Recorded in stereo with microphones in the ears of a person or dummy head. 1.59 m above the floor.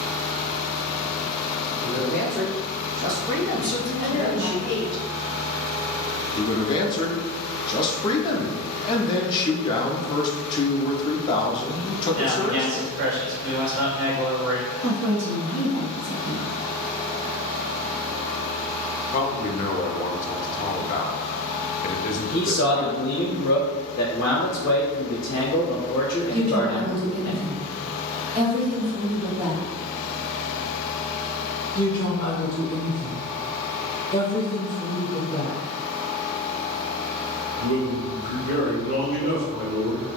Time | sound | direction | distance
1.8 | a man speaking | 20° left (ahead or behind) | 1.2 m
3.5 | a woman speaking | 35° left (ahead or behind) | 0.8 m
6.3 | a man speaking | 25° left (ahead or behind) | 0.6 m
12.2 | a man speaking | 70° right (ahead or behind) | 1.3 m
14.8 | a woman speaking | 65° right (ahead or behind) | 1.4 m
19.1 | a man speaking | 40° left (ahead or behind) | 0.6 m
22.3 | a man speaking | 65° left (ahead or behind) | 0.6 m
26.3 | a woman speaking | 40° right (ahead or behind) | 1.2 m
31.8 | a woman speaking | 25° left (ahead or behind) | 1.2 m
37.6 | a man speaking | 80° right | 1.0 m